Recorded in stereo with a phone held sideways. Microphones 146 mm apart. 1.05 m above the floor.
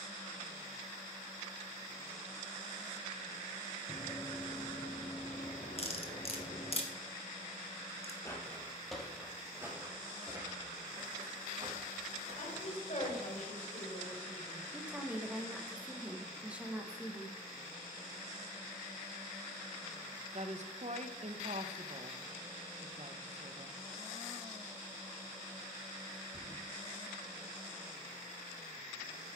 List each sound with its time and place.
3.9 s running footsteps: 25° left (ahead or behind), 1.6 m; by 6.8 s 50° left (ahead or behind), 3.5 m
5.8 s cutlery clinking: 45° left (ahead or behind), 1.4 m
8.2 s footsteps: 20° left (ahead or behind), 1.9 m; by 13.2 s 50° right (ahead or behind), 5 m
12.4 s a woman speaking: 55° left (ahead or behind), 3.5 m
14.7 s a woman speaking: 10° right (ahead or behind), 1.2 m
20.3 s a woman speaking: 55° right (ahead or behind), 0.9 m
26.3 s a thud: 15° right (ahead or behind), 2 m